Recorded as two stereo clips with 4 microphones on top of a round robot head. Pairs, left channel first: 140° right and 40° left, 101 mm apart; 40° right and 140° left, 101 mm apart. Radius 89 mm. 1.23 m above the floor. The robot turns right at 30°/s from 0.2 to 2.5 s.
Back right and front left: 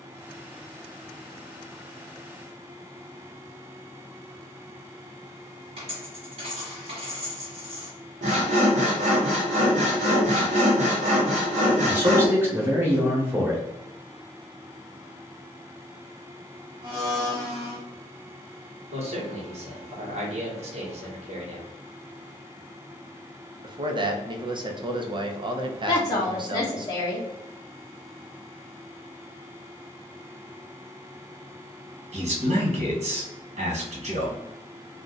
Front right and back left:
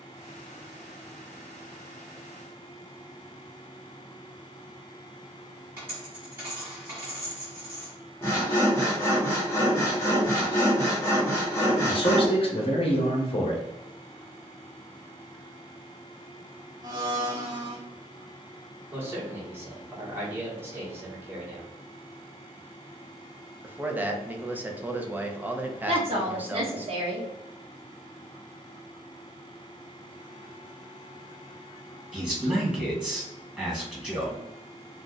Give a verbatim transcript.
The sewer stick's the very yarn for it. Most certainly, he said. Our idea of the state center carried him. Before that, Nicholas had told his wife all that had passed That's between all that's necessary. His blankets? Asked John.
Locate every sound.
5.8 s a dropped coin: 70° left, 1.4 m
8.2 s sawing: 25° left, 0.6 m
11.8 s a man speaking: 25° right, 1.0 m
16.8 s a blender: 80° left, 0.6 m
18.9 s a man speaking: 65° left, 1.1 m
23.6 s a man speaking: 65° left, 0.6 m
25.9 s a woman speaking: 165° left, 0.6 m
32.1 s a man speaking: 55° left, 1.5 m